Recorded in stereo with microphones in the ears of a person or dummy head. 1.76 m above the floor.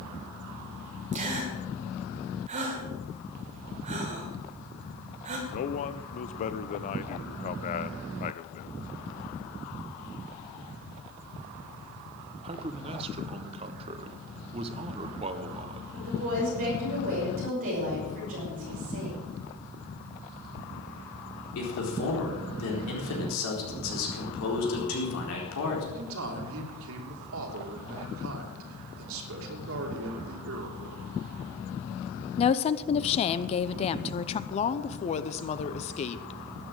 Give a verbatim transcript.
No one knows better than I do how bad I have been. Hypermnestra, on the contrary, was honored while alive. The boys begged her to wait until daylight for Jonesy's sake. If the former, then infinite substance is composed of two finite parts. In time, he became the father of mankind and special guardian of the earth. No sentiment of shame gave a damp to her trunk. Long before this mother escaped,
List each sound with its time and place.
1.1 s a gasp: 40° right (ahead or behind), 2 m
5.5 s a man speaking: 40° left (ahead or behind), 0.7 m
12.4 s a man speaking: 30° right (ahead or behind), 0.9 m
15.9 s a woman speaking: 45° right (ahead or behind), 6 m
21.6 s a man speaking: 75° left (ahead or behind), 4 m
25.9 s a man speaking: 70° right (ahead or behind), 2.5 m
32.4 s a woman speaking: 35° left (ahead or behind), 0.7 m
34.5 s a woman speaking: 40° left (ahead or behind), 0.7 m